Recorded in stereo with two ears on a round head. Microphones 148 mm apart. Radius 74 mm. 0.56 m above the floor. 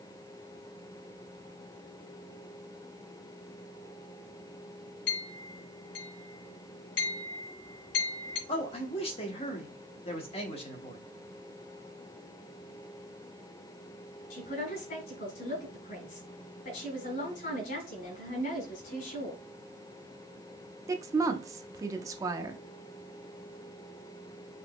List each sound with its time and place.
5.1 s a clink: 80° left, 2.5 m
8.5 s a man speaking: 35° left (ahead or behind), 1.2 m
14.3 s a man speaking: 55° left (ahead or behind), 3 m
20.9 s a woman speaking: 20° right (ahead or behind), 0.6 m